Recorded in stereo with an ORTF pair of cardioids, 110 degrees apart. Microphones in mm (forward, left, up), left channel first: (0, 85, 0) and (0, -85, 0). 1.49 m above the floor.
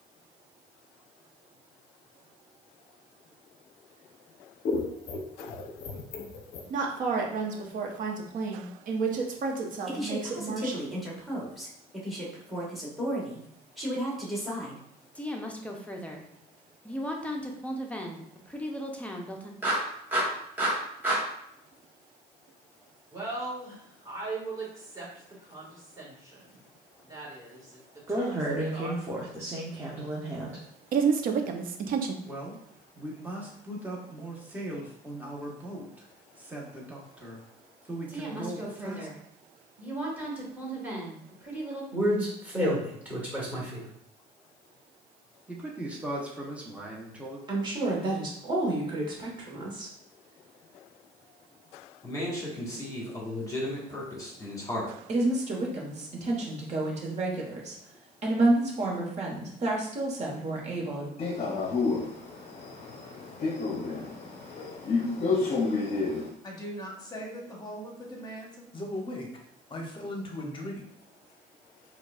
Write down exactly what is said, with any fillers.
Not far it runs before it finds a plain, in which it spreads itself and makes it marshy. If he should positively interpose, if he should put forth his authority, she would have to decide. Dia must go further. And he walked on to Pont-Aven, a pretty little town built on... Well, I will accept the condescension. That is, if the... Glenn heard and came forth, the same candle in hand. It is Mister Wickham's intention. Well, we must put up more sails on our boat, said the doctor, so we Dia can must go, go further. Fast. He walked on to Pont-Aven, a pretty little... Words fail me to express my feeling. He put these thoughts from his mind and told... I'm sure that is all you could expect from us. A man should conceive of a legitimate purpose in his heart. It is Mister Wickham's intention to go into the regulars, and among his former friends, there are still some who are able... I do not say that the whole of the demands of... Though awake, I fell into a dream.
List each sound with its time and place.
4.7 s scissors: 60° left, 0.6 m
6.7 s a woman speaking: 55° right, 0.9 m
9.8 s a woman speaking: straight ahead, 1.3 m
15.2 s a woman speaking: 10° left, 0.6 m
19.6 s a clap: 15° right, 1.5 m
23.1 s a woman speaking: 20° right, 1.7 m
28.1 s a woman speaking: 15° right, 0.8 m
30.9 s a woman speaking: 60° right, 0.6 m
32.2 s a man speaking: 10° right, 1.0 m
38.1 s a woman speaking: 10° right, 1.9 m
41.9 s a man speaking: 10° right, 1.8 m
45.5 s a man speaking: 10° right, 0.8 m
47.5 s a woman speaking: 30° right, 1.3 m
52.0 s a man speaking: 20° left, 1.5 m
55.1 s a woman speaking: 40° right, 1.2 m
61.2 s a man speaking: 40° left, 0.7 m
66.4 s a woman speaking: 25° left, 1.1 m
68.7 s a man speaking: 30° left, 0.8 m